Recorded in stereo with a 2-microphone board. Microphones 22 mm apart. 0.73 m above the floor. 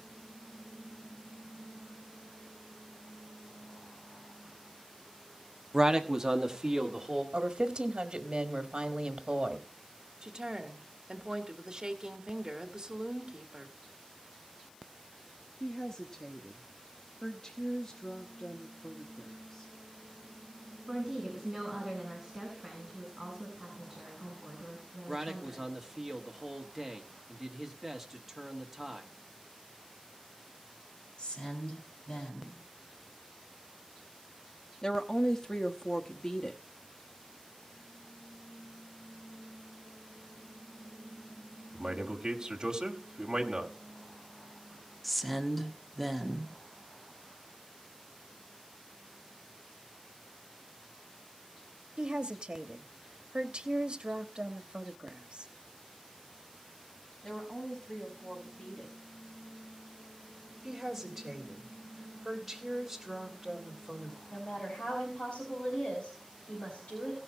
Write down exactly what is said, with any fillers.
Braddock was on the field the whole... Over fifteen hundred men were finally employed. She turned and pointed with a shaking finger at the saloon keeper. He hesitated. Her tears dropped on the photographs. For indeed, it was no other than our scout friend who was also a passenger on board the Braddock was on the field the whole day and did his best to turn the tide. Send them. There were only three or four could beat it. Might implicate Sir Joseph, we might not. Send them. He hesitated. Her tears dropped on the photographs. There were only three or four could beat it. He hesitated. Her tears dropped on the photographs. No matter how impossible it is, he must do it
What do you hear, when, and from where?
5.7 s a man speaking: 30° right (ahead or behind), 0.7 m
7.3 s a woman speaking: 50° right (ahead or behind), 1.4 m
10.2 s a woman speaking: 35° right (ahead or behind), 1.5 m
15.6 s a woman speaking: 25° left (ahead or behind), 0.9 m
20.9 s a woman speaking: 15° right (ahead or behind), 3.5 m
25.1 s a man speaking: 10° right (ahead or behind), 1.4 m
31.2 s a woman speaking: 50° left (ahead or behind), 3.5 m
34.8 s a woman speaking: 30° left (ahead or behind), 1.0 m
41.7 s a man speaking: 40° right (ahead or behind), 1.7 m
45.0 s a woman speaking: centre (ahead or behind), 1.2 m
52.0 s a woman speaking: 50° right (ahead or behind), 1.0 m
57.2 s a woman speaking: 35° left (ahead or behind), 6 m
60.6 s a woman speaking: 5° right (ahead or behind), 3 m
64.3 s a woman speaking: 55° left (ahead or behind), 4 m